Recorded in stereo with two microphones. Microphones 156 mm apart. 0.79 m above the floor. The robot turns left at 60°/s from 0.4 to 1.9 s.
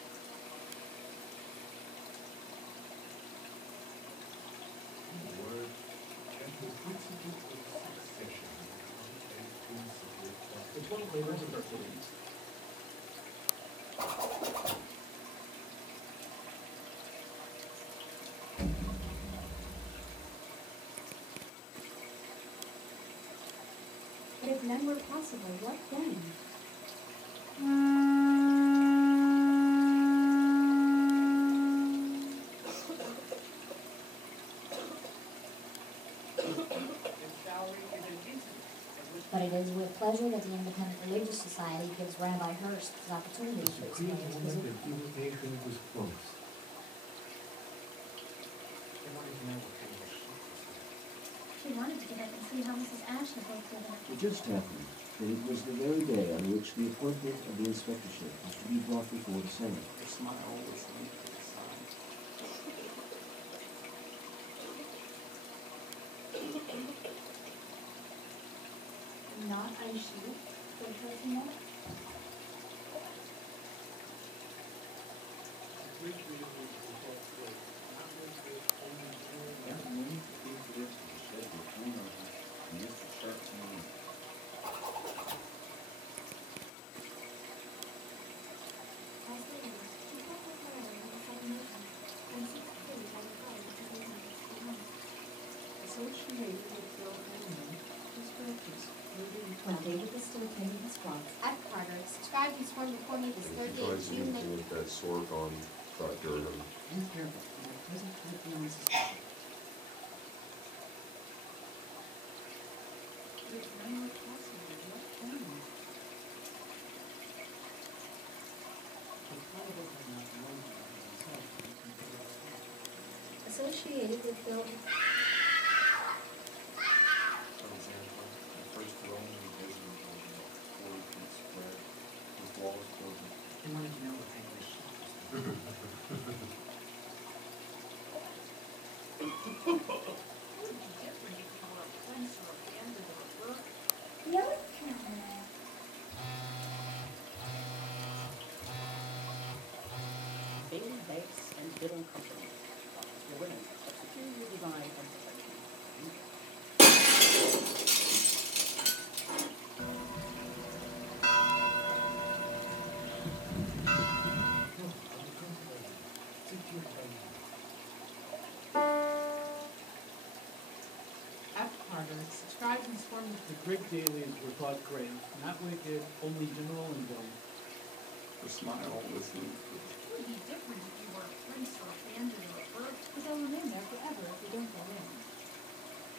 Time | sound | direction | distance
5.1 | a man speaking | 40° left (ahead or behind) | 1.2 m
10.7 | a man speaking | 5° right (ahead or behind) | 1.2 m
14.0 | a zipper | 25° right (ahead or behind) | 0.9 m
18.6 | an explosion | 75° left (ahead or behind) | 1.1 m
24.4 | a woman speaking | 15° right (ahead or behind) | 1.2 m
27.6 | a flute | 5° left (ahead or behind) | 0.6 m
32.6 | a cough | 15° right (ahead or behind) | 0.5 m
37.2 | a man speaking | 55° left (ahead or behind) | 0.9 m
39.3 | a woman speaking | 30° left (ahead or behind) | 1.1 m
43.6 | a man speaking | 5° right (ahead or behind) | 1.5 m
49.0 | a man speaking | 40° left (ahead or behind) | 1.3 m
51.6 | a woman speaking | 5° left (ahead or behind) | 0.9 m
54.1 | a man speaking | 15° right (ahead or behind) | 0.7 m
60.0 | a man speaking | 35° right (ahead or behind) | 0.9 m
62.4 | a cough | 50° left (ahead or behind) | 1.2 m
69.3 | a woman speaking | 40° left (ahead or behind) | 1.2 m
71.8 | a cupboard door | 30° left (ahead or behind) | 1.4 m
75.8 | a man speaking | 30° right (ahead or behind) | 0.8 m
79.4 | a man speaking | 65° left (ahead or behind) | 1.1 m
84.6 | a zipper | 25° right (ahead or behind) | 1.1 m
89.2 | a woman speaking | 35° right (ahead or behind) | 0.8 m
95.8 | a woman speaking | 15° right (ahead or behind) | 0.6 m
99.6 | a woman speaking | 25° left (ahead or behind) | 1.4 m
101.4 | a woman speaking | 25° right (ahead or behind) | 0.7 m
103.4 | a man speaking | 25° left (ahead or behind) | 0.7 m
106.9 | a woman speaking | 25° right (ahead or behind) | 0.6 m
108.9 | a sneeze | 45° right (ahead or behind) | 0.6 m
113.5 | a woman speaking | centre (ahead or behind) | 0.9 m
119.3 | a man speaking | 35° left (ahead or behind) | 0.6 m
123.4 | a woman speaking | 65° right (ahead or behind) | 0.7 m
124.9 | a scream | 30° left (ahead or behind) | 1.1 m
127.6 | a man speaking | 50° left (ahead or behind) | 0.6 m
133.6 | a man speaking | 10° right (ahead or behind) | 1.3 m
135.3 | laughter | 10° left (ahead or behind) | 0.8 m
139.2 | a cough | 30° right (ahead or behind) | 1.0 m
140.5 | a woman speaking | 40° left (ahead or behind) | 1.0 m
144.2 | a child speaking | 55° left (ahead or behind) | 0.9 m
146.1 | a phone buzzing | 40° left (ahead or behind) | 1.5 m
150.7 | a woman speaking | 35° right (ahead or behind) | 0.5 m
156.8 | breaking glass | 45° right (ahead or behind) | 0.6 m
159.8 | a bell | 20° left (ahead or behind) | 0.5 m
164.8 | a man speaking | 45° right (ahead or behind) | 0.9 m
168.7 | a piano | 25° left (ahead or behind) | 1.0 m
171.6 | a woman speaking | 45° left (ahead or behind) | 1.6 m
173.5 | a man speaking | 10° left (ahead or behind) | 0.6 m
178.4 | a man speaking | 10° right (ahead or behind) | 1.0 m
180.0 | a woman speaking | centre (ahead or behind) | 0.8 m
183.2 | a woman speaking | 35° left (ahead or behind) | 0.6 m